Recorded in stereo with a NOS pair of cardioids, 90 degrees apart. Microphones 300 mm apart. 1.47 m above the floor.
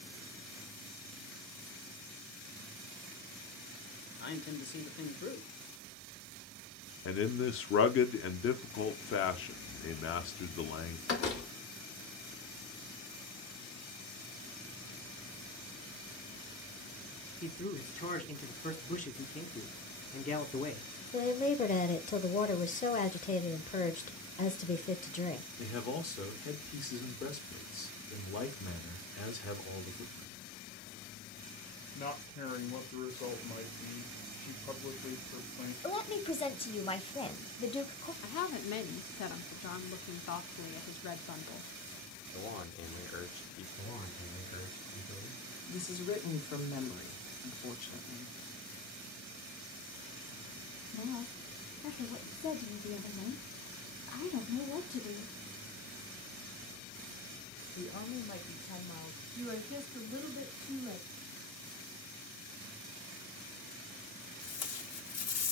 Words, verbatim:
I intend to see the thing through. And in this rugged and difficult fashion, they mastered the language. He threw his charge into the first bushes he came to, and galloped away. They labored at it till the water was so agitated and purged as to be fit to drink. They have also headpieces and breastplates, in like manner as have all the footmen. Not caring what the result might be, she publicly proclaimed, "Let me present to you my friend, the Duke of..." "I haven't many," said Uncle John, looking thoughtfully at his red bundle. "Go on," Amory urged. "Go on," Amory urged eagerly. "This is written from memory, unfortunately." "Well, after what you said to me the other night, I don't know what to do." "The army might be ten miles. You are just a little bit too late."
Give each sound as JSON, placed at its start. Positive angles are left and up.
{"t": 4.2, "sound": "a man speaking", "azimuth_deg": 35, "distance_m": 0.8}
{"t": 7.0, "sound": "a man speaking", "azimuth_deg": 45, "distance_m": 0.5}
{"t": 11.1, "sound": "a door slam", "azimuth_deg": 50, "distance_m": 1.0}
{"t": 17.4, "sound": "a man speaking", "azimuth_deg": 25, "distance_m": 1.0}
{"t": 21.1, "sound": "a woman speaking", "azimuth_deg": 25, "distance_m": 0.6}
{"t": 25.6, "sound": "a man speaking", "azimuth_deg": 50, "distance_m": 0.9}
{"t": 31.9, "sound": "a man speaking", "azimuth_deg": 30, "distance_m": 0.7}
{"t": 35.8, "sound": "a woman speaking", "azimuth_deg": 20, "distance_m": 0.7}
{"t": 38.2, "sound": "a woman speaking", "azimuth_deg": 65, "distance_m": 0.6}
{"t": 42.3, "sound": "a man speaking", "azimuth_deg": 45, "distance_m": 0.7}
{"t": 43.8, "sound": "a man speaking", "azimuth_deg": 30, "distance_m": 1.3}
{"t": 45.7, "sound": "a woman speaking", "azimuth_deg": 55, "distance_m": 0.9}
{"t": 50.9, "sound": "a woman speaking", "azimuth_deg": 65, "distance_m": 0.9}
{"t": 57.8, "sound": "a woman speaking", "azimuth_deg": 40, "distance_m": 0.7}
{"t": 59.3, "sound": "a woman speaking", "azimuth_deg": 65, "distance_m": 1.2}
{"t": 64.4, "sound": "tape being pulled", "azimuth_deg": 55, "distance_m": 0.8}